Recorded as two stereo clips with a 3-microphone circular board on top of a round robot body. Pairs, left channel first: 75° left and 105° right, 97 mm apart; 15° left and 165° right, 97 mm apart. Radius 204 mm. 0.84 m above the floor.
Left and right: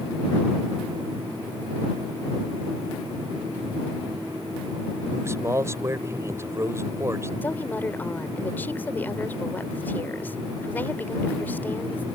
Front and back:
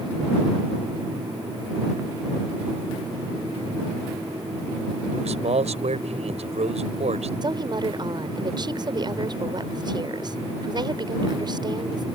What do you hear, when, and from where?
5.1 s a man speaking: 170° right
7.4 s a woman speaking: 150° left